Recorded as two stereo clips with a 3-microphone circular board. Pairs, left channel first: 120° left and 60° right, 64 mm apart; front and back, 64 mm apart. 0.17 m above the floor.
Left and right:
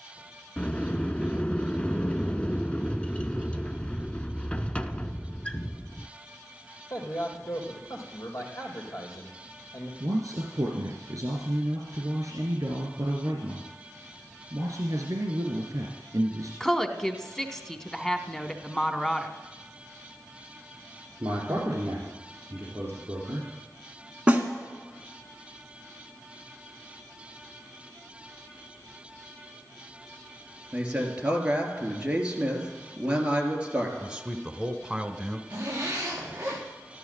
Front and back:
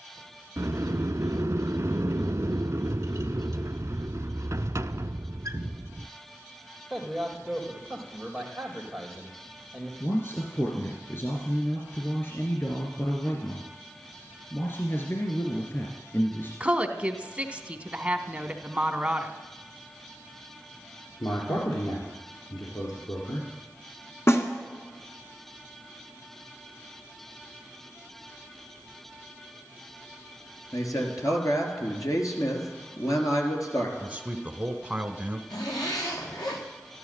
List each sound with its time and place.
0.6 s a sliding door: 175° right, 0.5 m
6.9 s a man speaking: 85° left, 4.5 m
10.0 s a man speaking: 45° right, 3 m
16.6 s a woman speaking: 175° right, 1.0 m
21.2 s a man speaking: 5° right, 3.5 m
24.3 s a snare drum: straight ahead, 1.9 m
30.7 s a man speaking: 10° left, 3.5 m
34.0 s a man speaking: 135° right, 1.0 m
35.5 s a zipper: 5° left, 4 m